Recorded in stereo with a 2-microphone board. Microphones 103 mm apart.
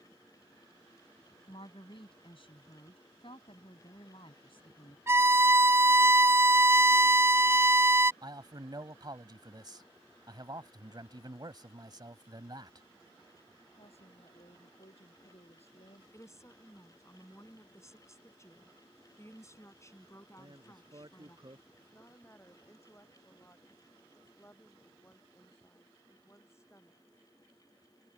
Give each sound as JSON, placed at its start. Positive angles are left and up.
{"t": 1.5, "sound": "a woman speaking", "side_deg": 60}
{"t": 5.1, "sound": "a violin", "side_deg": -25}
{"t": 8.2, "sound": "a man speaking", "side_deg": -45}
{"t": 13.8, "sound": "a woman speaking", "side_deg": 75}
{"t": 16.1, "sound": "a woman speaking", "side_deg": 30}
{"t": 20.4, "sound": "a man speaking", "side_deg": -45}
{"t": 21.7, "sound": "a woman speaking", "side_deg": 25}